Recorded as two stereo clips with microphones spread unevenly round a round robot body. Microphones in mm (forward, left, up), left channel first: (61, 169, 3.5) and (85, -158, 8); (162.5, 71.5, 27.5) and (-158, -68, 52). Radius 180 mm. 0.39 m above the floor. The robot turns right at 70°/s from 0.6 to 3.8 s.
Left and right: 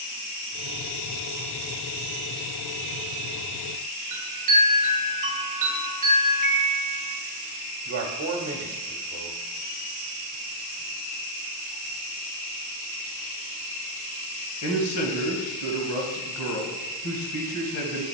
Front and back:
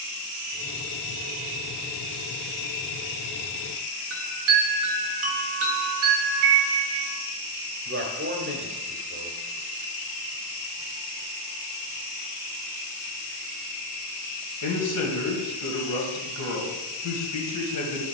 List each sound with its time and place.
4.1 s a chime: 140° right, 1.1 m
7.8 s a man speaking: 105° right, 1.2 m
14.6 s a man speaking: 60° left, 1.9 m